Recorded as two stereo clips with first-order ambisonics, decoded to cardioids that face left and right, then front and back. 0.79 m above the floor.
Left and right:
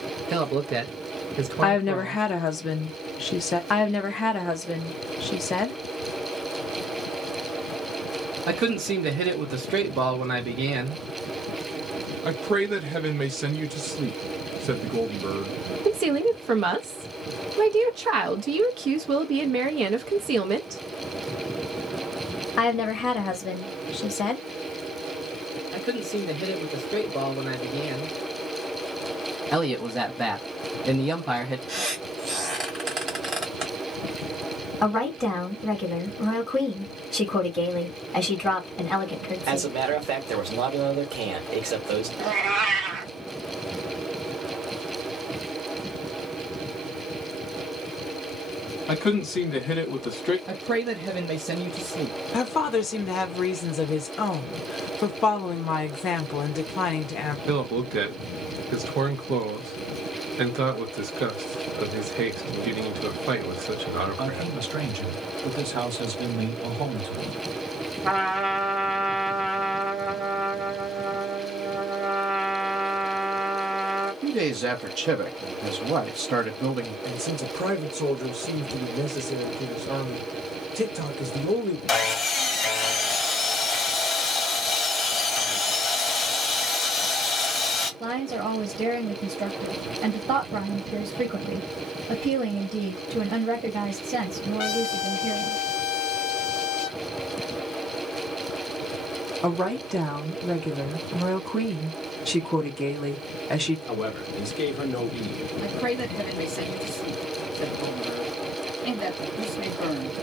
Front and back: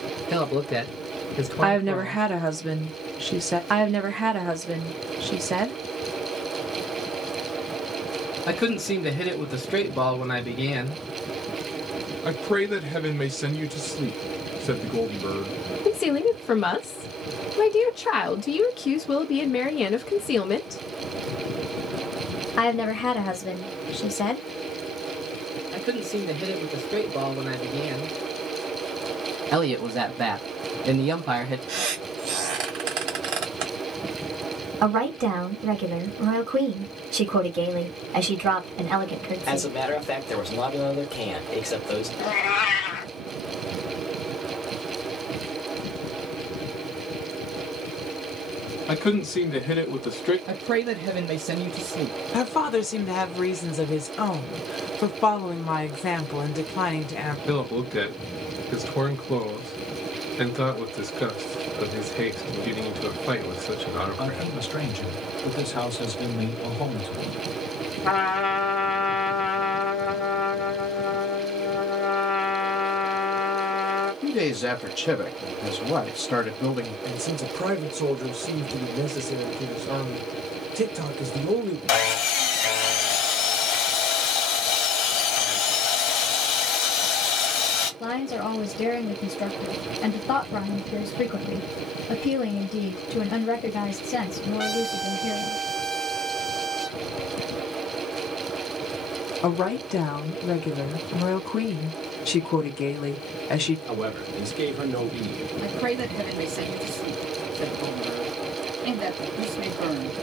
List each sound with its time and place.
0.3 s a man speaking: 85° right, 0.6 m
1.6 s a woman speaking: 110° left, 0.6 m
3.7 s a woman speaking: 130° left, 0.6 m
8.5 s a man speaking: 85° right, 1.0 m
12.2 s a man speaking: 110° right, 0.7 m
15.8 s a woman speaking: 50° right, 0.5 m
22.6 s a woman speaking: 50° left, 0.9 m
25.7 s a man speaking: 135° right, 1.3 m
29.5 s a man speaking: 160° right, 0.8 m
31.7 s a squeak: 160° right, 1.3 m
34.8 s a woman speaking: 170° right, 1.4 m
39.5 s a man speaking: 65° right, 1.1 m
42.2 s a cat meowing: 30° right, 0.7 m
48.9 s a man speaking: 40° left, 1.2 m
50.5 s a man speaking: 150° right, 0.6 m
52.3 s a woman speaking: 50° left, 0.7 m
57.5 s a man speaking: 90° right, 1.0 m
64.2 s a man speaking: 70° right, 1.4 m
68.0 s a trumpet: 65° right, 1.1 m
74.2 s a man speaking: 70° right, 0.9 m
77.0 s a man speaking: 140° right, 1.1 m
81.9 s sawing: 15° left, 1.0 m
88.0 s a woman speaking: 50° right, 1.2 m
94.6 s a trumpet: 95° left, 0.5 m
99.4 s a woman speaking: 5° right, 0.8 m
103.9 s a man speaking: 145° left, 1.1 m
105.6 s a man speaking: 160° right, 1.6 m